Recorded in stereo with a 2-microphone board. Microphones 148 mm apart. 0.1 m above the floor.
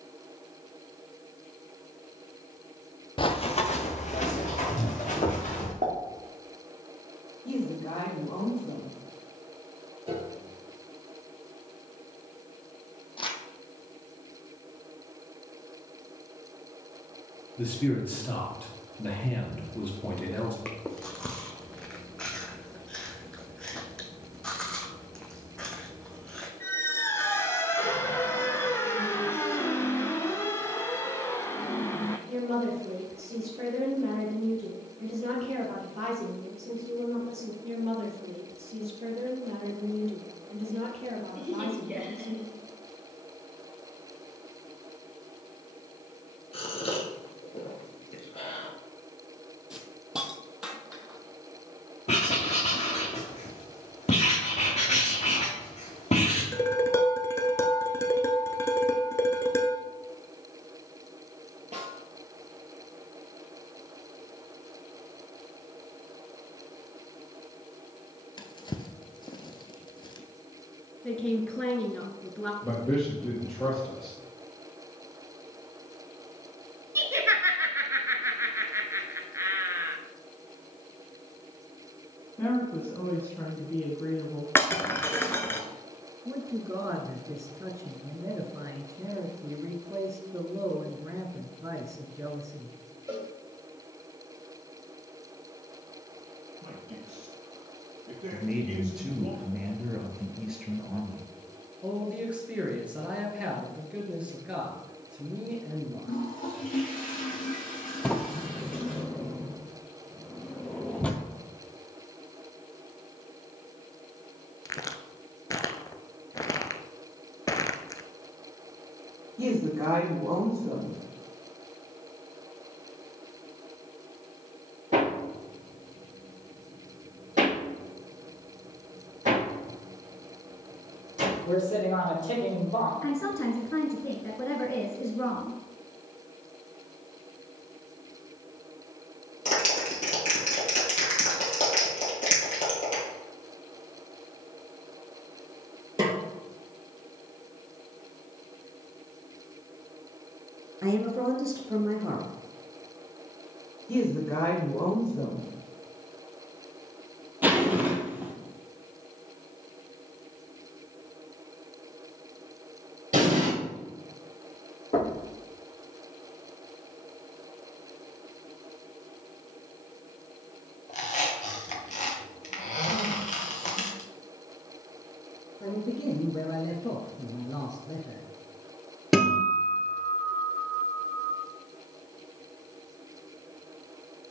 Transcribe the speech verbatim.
He's the guy who owns them. The spirit stopped. The hand was pointed elsewhere. Your mother, Fleet, sees further in the matter than you do, and does not care about advising you, since you will not listen. Your mother, Fleet, sees further in the matter than you do, and does not care about advising you, since... They came clanging up with loud... But Bishop didn't trust us. Merrick was always trying to be agreeable. Would to God that this touching and edifying charity replaced the low and rampant vice of jealousy. I made him too, commander of the Eastern Army. Oh, the experience that I have had with the goodness of God, to me and mine. He is the guy who owns them. We're sitting on a ticking bomb. I'm sometimes inclined to think that whatever is, is wrong. I am a Frondist from my heart. He is the guy who owns them. I will begin where I left off in my last letter.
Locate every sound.
3.2 s running footsteps: 35° left (ahead or behind), 1.0 m; by 5.7 s 65° left (ahead or behind), 3.5 m
5.8 s a pop: 80° right, 2.5 m
7.5 s a woman speaking: 40° left (ahead or behind), 4 m
10.1 s a piano: 45° right (ahead or behind), 1.5 m
13.2 s crumpling: 40° left (ahead or behind), 0.9 m
17.6 s a man speaking: 15° left (ahead or behind), 2.5 m
20.6 s chewing: 5° left (ahead or behind), 1.3 m
26.6 s a squeak: 20° left (ahead or behind), 0.7 m
32.3 s a woman speaking: 50° right (ahead or behind), 2.5 m
37.6 s a woman speaking: 45° right (ahead or behind), 2 m
41.4 s a woman speaking: 5° right (ahead or behind), 1.8 m
46.5 s a gasp: 45° left (ahead or behind), 1.7 m
49.7 s a hiss: 5° right (ahead or behind), 1.1 m
52.1 s writing: 55° left (ahead or behind), 2.5 m
56.5 s dishes clattering: 20° left (ahead or behind), 0.8 m
61.7 s a snare drum: 55° right (ahead or behind), 2.5 m
68.4 s a drawer: 35° left (ahead or behind), 0.7 m
71.0 s a woman speaking: 5° left (ahead or behind), 1.2 m
72.6 s a man speaking: 20° left (ahead or behind), 2.5 m
77.0 s laughter: 20° right (ahead or behind), 1.2 m
82.4 s a woman speaking: 20° left (ahead or behind), 3 m
84.5 s breaking glass: 15° left (ahead or behind), 0.8 m
86.2 s a man speaking: 20° right (ahead or behind), 1.3 m
93.1 s a cowbell: 20° right (ahead or behind), 3.5 m
96.6 s a man speaking: 55° right (ahead or behind), 3.5 m
98.3 s a man speaking: 5° right (ahead or behind), 1.5 m
101.8 s a man speaking: 10° right (ahead or behind), 2 m
106.1 s a toilet flushing: 85° left, 4 m
108.0 s a sliding door: 10° left (ahead or behind), 1.0 m
114.7 s a crack: 25° left (ahead or behind), 0.5 m
119.4 s a woman speaking: 25° right (ahead or behind), 3.5 m
124.9 s hammering: 65° right (ahead or behind), 4 m
131.4 s a man speaking: 65° left (ahead or behind), 3.5 m
133.0 s a woman speaking: 20° left (ahead or behind), 1.1 m
139.4 s a clap: 65° left (ahead or behind), 3 m
146.0 s a snare drum: 30° right (ahead or behind), 3 m
150.8 s a woman speaking: 25° right (ahead or behind), 1.8 m
153.9 s a woman speaking: 15° left (ahead or behind), 2.5 m
157.4 s a zipper: 15° right (ahead or behind), 1.1 m
163.1 s an explosion: 70° right (ahead or behind), 3.5 m
164.9 s knocking: 60° left (ahead or behind), 2.5 m
170.9 s a squeak: 60° left (ahead or behind), 2.5 m
175.6 s a man speaking: 30° left (ahead or behind), 1.5 m
179.1 s a guitar: centre (ahead or behind), 1.2 m